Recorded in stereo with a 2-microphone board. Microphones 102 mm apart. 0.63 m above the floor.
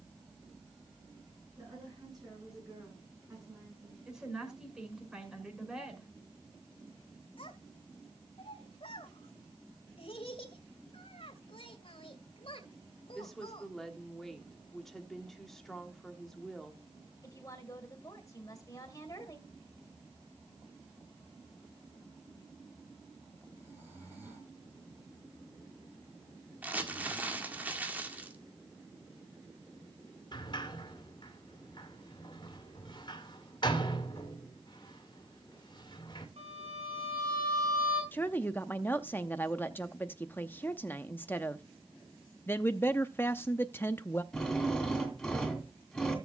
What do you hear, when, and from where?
1.6 s a woman speaking: 45° right (ahead or behind), 9 m; by 4.1 s 30° right (ahead or behind), 7.5 m
4.0 s a woman speaking: 10° right (ahead or behind), 5 m
7.4 s a child speaking: 65° left (ahead or behind), 2.5 m
13.1 s a woman speaking: 5° left (ahead or behind), 1.8 m
17.2 s a woman speaking: 35° left (ahead or behind), 2.5 m
23.5 s snoring: 20° right (ahead or behind), 9.5 m
26.6 s crumpling: 15° right (ahead or behind), 1.6 m
30.3 s a sliding door: 50° left (ahead or behind), 2 m
36.4 s a violin: 80° right, 5 m
38.1 s a woman speaking: 20° left (ahead or behind), 0.8 m
42.5 s a man speaking: 20° left (ahead or behind), 0.5 m
44.3 s a drill: 5° left (ahead or behind), 2.5 m